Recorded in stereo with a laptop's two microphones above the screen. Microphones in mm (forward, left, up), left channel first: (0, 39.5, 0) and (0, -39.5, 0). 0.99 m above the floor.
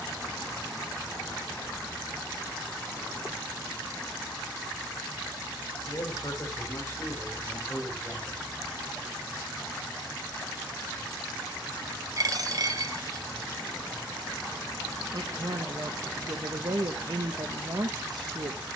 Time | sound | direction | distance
5.9 | a man speaking | 50° left (ahead or behind) | 5 m
12.2 | a dropped coin | 45° right (ahead or behind) | 1.0 m
15.1 | a woman speaking | 55° right (ahead or behind) | 0.8 m